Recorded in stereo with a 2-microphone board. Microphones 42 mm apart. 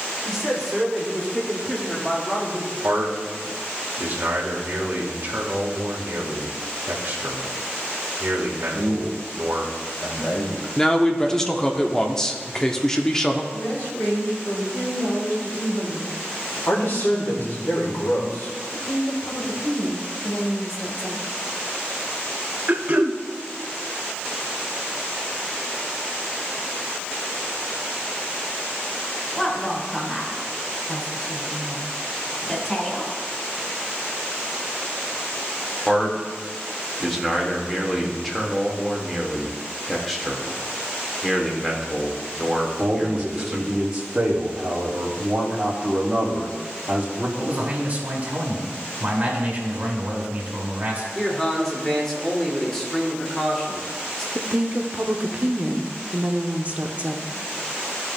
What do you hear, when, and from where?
0.2 s a man speaking: 5° right (ahead or behind), 1.7 m; by 2.7 s 15° left (ahead or behind), 1.1 m
2.8 s a man speaking: 55° right (ahead or behind), 1.3 m
8.7 s a man speaking: 20° left (ahead or behind), 3.5 m
10.8 s a man speaking: 15° left (ahead or behind), 0.6 m
13.5 s a woman speaking: 50° left (ahead or behind), 3.5 m
16.7 s a man speaking: 70° left (ahead or behind), 3 m
18.7 s a woman speaking: 65° left (ahead or behind), 2.5 m
22.7 s throat clearing: 40° right (ahead or behind), 0.6 m
29.3 s a woman speaking: 15° left (ahead or behind), 2 m
35.9 s a man speaking: 5° left (ahead or behind), 1.5 m
42.8 s a man speaking: 25° right (ahead or behind), 1.4 m
47.4 s a man speaking: 40° right (ahead or behind), 2 m
51.1 s a man speaking: 10° left (ahead or behind), 1.9 m
54.4 s a woman speaking: 35° right (ahead or behind), 0.8 m